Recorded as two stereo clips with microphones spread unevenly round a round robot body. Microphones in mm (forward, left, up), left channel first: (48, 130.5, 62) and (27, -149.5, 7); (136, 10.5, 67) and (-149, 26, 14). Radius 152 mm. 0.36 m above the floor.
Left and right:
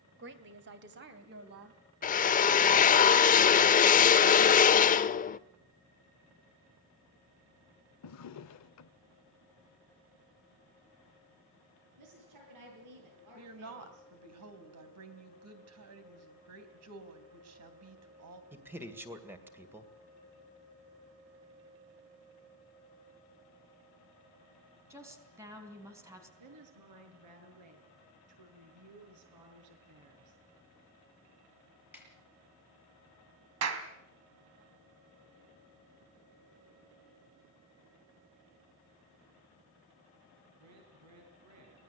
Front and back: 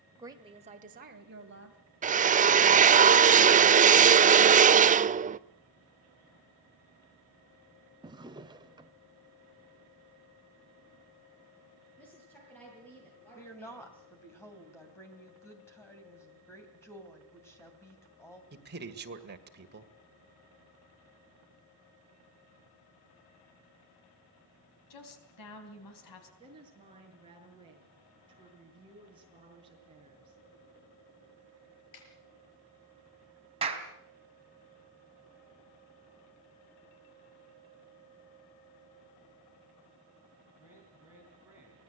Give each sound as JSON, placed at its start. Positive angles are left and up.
{"t": 0.2, "sound": "a woman speaking", "azimuth_deg": -115, "distance_m": 1.8}
{"t": 2.0, "sound": "a drill", "azimuth_deg": 150, "distance_m": 0.5}
{"t": 8.0, "sound": "a drawer", "azimuth_deg": 115, "distance_m": 0.8}
{"t": 12.0, "sound": "a woman speaking", "azimuth_deg": -90, "distance_m": 10.0}
{"t": 13.3, "sound": "a woman speaking", "azimuth_deg": -90, "distance_m": 3.0}
{"t": 18.5, "sound": "a man speaking", "azimuth_deg": -165, "distance_m": 1.9}
{"t": 24.9, "sound": "a woman speaking", "azimuth_deg": -20, "distance_m": 3.5}
{"t": 26.4, "sound": "a woman speaking", "azimuth_deg": -110, "distance_m": 5.5}
{"t": 31.9, "sound": "a snare drum", "azimuth_deg": -10, "distance_m": 6.5}
{"t": 33.6, "sound": "a clap", "azimuth_deg": -115, "distance_m": 2.5}
{"t": 40.6, "sound": "a man speaking", "azimuth_deg": -105, "distance_m": 4.0}